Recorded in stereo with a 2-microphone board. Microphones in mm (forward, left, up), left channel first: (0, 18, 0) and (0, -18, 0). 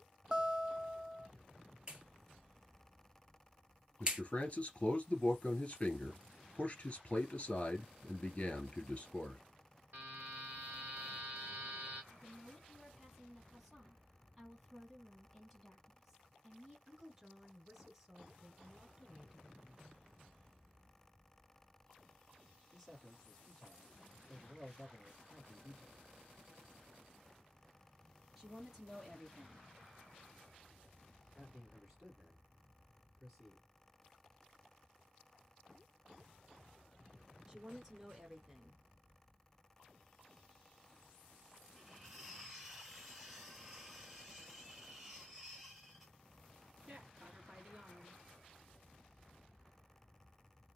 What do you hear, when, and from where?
0.3 s a guitar: 15° right (ahead or behind), 0.8 m
1.9 s a clap: 25° right (ahead or behind), 1.8 m
4.0 s a man speaking: 35° left (ahead or behind), 1.4 m
9.9 s a buzzer: 50° right (ahead or behind), 1.5 m
12.1 s a woman speaking: 5° right (ahead or behind), 2.5 m
16.9 s a woman speaking: 10° right (ahead or behind), 1.6 m
22.7 s a man speaking: 5° left (ahead or behind), 2.0 m
28.4 s a woman speaking: 10° right (ahead or behind), 1.7 m
31.4 s a man speaking: centre (ahead or behind), 2 m
37.5 s a woman speaking: 20° right (ahead or behind), 1.2 m
41.8 s cutlery clinking: 10° right (ahead or behind), 1.6 m
46.9 s a woman speaking: 15° right (ahead or behind), 2.0 m